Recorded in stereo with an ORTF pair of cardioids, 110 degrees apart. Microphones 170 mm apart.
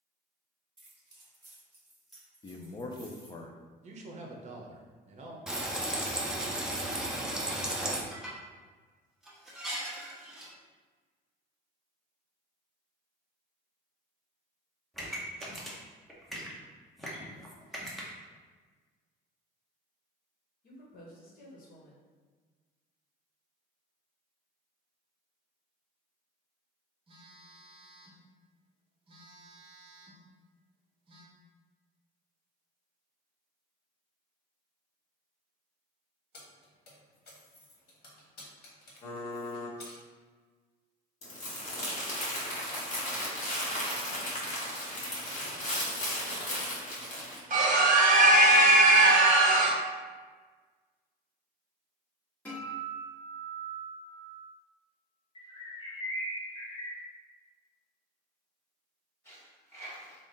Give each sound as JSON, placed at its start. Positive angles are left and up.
{"t": 0.8, "sound": "keys jangling", "azimuth_deg": -40, "distance_m": 1.2}
{"t": 2.4, "sound": "a man speaking", "azimuth_deg": 25, "distance_m": 0.5}
{"t": 3.8, "sound": "a man speaking", "azimuth_deg": -40, "distance_m": 0.8}
{"t": 5.5, "sound": "frying", "azimuth_deg": -5, "distance_m": 0.5}
{"t": 8.1, "sound": "dishes clattering", "azimuth_deg": -5, "distance_m": 1.0}
{"t": 14.9, "sound": "a pop", "azimuth_deg": 0, "distance_m": 0.8}
{"t": 20.6, "sound": "a woman speaking", "azimuth_deg": 60, "distance_m": 1.3}
{"t": 27.1, "sound": "a phone buzzing", "azimuth_deg": -30, "distance_m": 0.9}
{"t": 36.3, "sound": "keys jangling", "azimuth_deg": 60, "distance_m": 1.4}
{"t": 39.0, "sound": "typing on a keyboard", "azimuth_deg": 60, "distance_m": 1.3}
{"t": 41.2, "sound": "crumpling", "azimuth_deg": 45, "distance_m": 1.2}
{"t": 47.5, "sound": "a scream", "azimuth_deg": -50, "distance_m": 1.0}
{"t": 52.5, "sound": "a guitar", "azimuth_deg": 10, "distance_m": 1.6}
{"t": 55.4, "sound": "a bird", "azimuth_deg": 30, "distance_m": 0.8}
{"t": 59.2, "sound": "a dropped coin", "azimuth_deg": 15, "distance_m": 1.5}